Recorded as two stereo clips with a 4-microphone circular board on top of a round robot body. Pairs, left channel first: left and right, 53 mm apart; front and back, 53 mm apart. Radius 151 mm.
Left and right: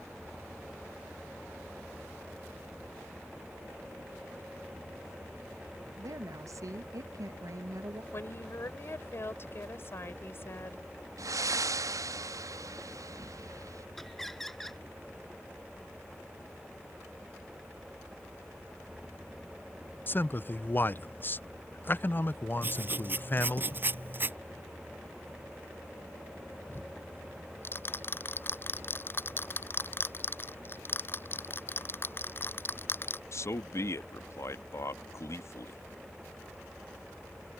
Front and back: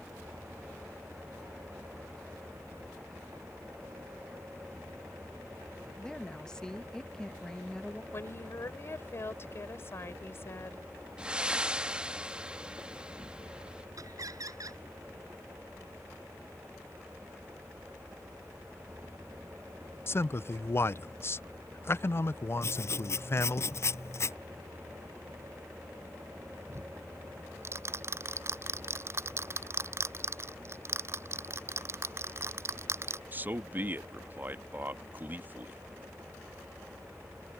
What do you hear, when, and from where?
6.0 s a woman speaking: 80° right
8.1 s a woman speaking: 45° left
11.2 s breathing: 105° right
14.0 s laughter: 175° left
20.1 s a man speaking: 40° left
22.6 s writing: 40° right
26.7 s ticking: 140° left
33.3 s a man speaking: 125° left